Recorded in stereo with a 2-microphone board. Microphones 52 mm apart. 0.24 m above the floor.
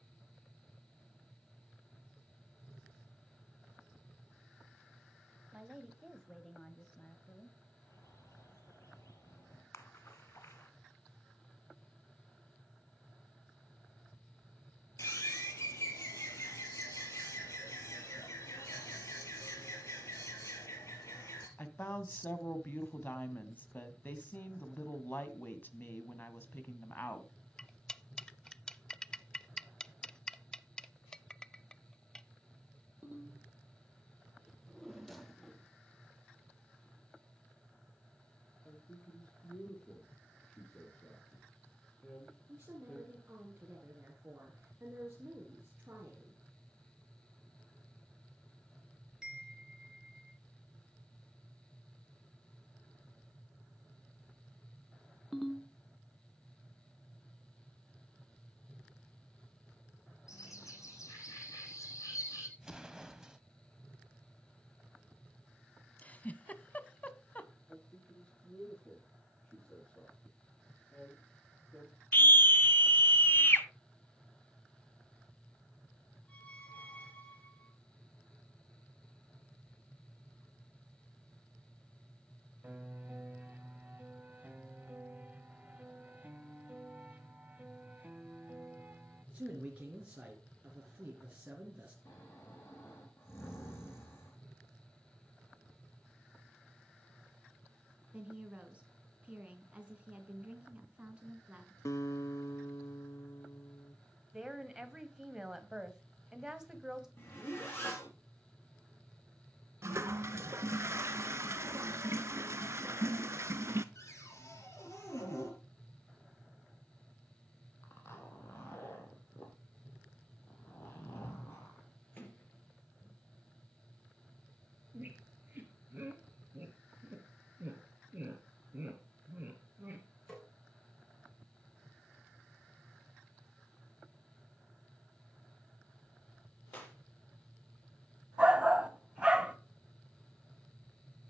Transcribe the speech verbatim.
My lady is waiting on you, Smirafoo. I found several beautiful diamonds, but they seemed a little lightweight to me when I was picking them out. I think it is beautiful, she said softly. And he's so married on together, therefore, and there's no use trying. I think it is beautiful, she said softly. And then... Soon we came in sight of a fleet of seven vessels. Then he arose, peering as if he had been drinking a fountain of laughter. They are in every female at birth, and as the girl...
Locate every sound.
5.5 s a woman speaking: 25° right (ahead or behind), 1.2 m; by 7.6 s 40° left (ahead or behind), 1.5 m
7.8 s a bird: 75° left (ahead or behind), 6.5 m
9.7 s a splash: 60° left (ahead or behind), 1.7 m
15.0 s a bird: 65° left (ahead or behind), 2.5 m
21.6 s a woman speaking: 35° left (ahead or behind), 1.8 m
27.6 s cutlery clinking: 15° left (ahead or behind), 0.5 m
33.0 s a ringtone: 25° right (ahead or behind), 6 m
34.5 s a drawer: centre (ahead or behind), 1.8 m
38.6 s a man speaking: 20° left (ahead or behind), 5.5 m
42.5 s a woman speaking: 35° right (ahead or behind), 3.5 m
49.2 s a chime: 10° right (ahead or behind), 2 m
55.3 s a ringtone: 5° left (ahead or behind), 1.4 m
60.3 s a bird: 80° left, 8.5 m
62.6 s an explosion: 15° right (ahead or behind), 0.7 m
66.0 s a giggle: 30° left (ahead or behind), 0.9 m
67.7 s a man speaking: 20° left (ahead or behind), 9 m
72.1 s a scream: 40° left (ahead or behind), 1.8 m
76.3 s a squeak: 25° left (ahead or behind), 4 m
82.6 s a piano: 30° right (ahead or behind), 1.3 m
89.3 s a man speaking: 25° right (ahead or behind), 4 m
92.0 s snoring: 50° left (ahead or behind), 7 m
98.1 s a woman speaking: 25° right (ahead or behind), 2.5 m
101.8 s a guitar: 80° left, 0.6 m
104.3 s a woman speaking: 15° right (ahead or behind), 1.7 m
107.2 s a zipper: 40° left (ahead or behind), 7 m
109.8 s a toilet flushing: 60° right (ahead or behind), 0.7 m
114.0 s a cupboard door: 70° left (ahead or behind), 6 m
117.8 s a zipper: 50° left (ahead or behind), 3 m
122.2 s a sliding door: 35° left (ahead or behind), 3.5 m
124.9 s a squeak: 35° right (ahead or behind), 3 m
130.3 s a snare drum: 10° left (ahead or behind), 10 m
136.7 s a clap: 30° left (ahead or behind), 5.5 m
138.4 s a shout: 20° right (ahead or behind), 1.3 m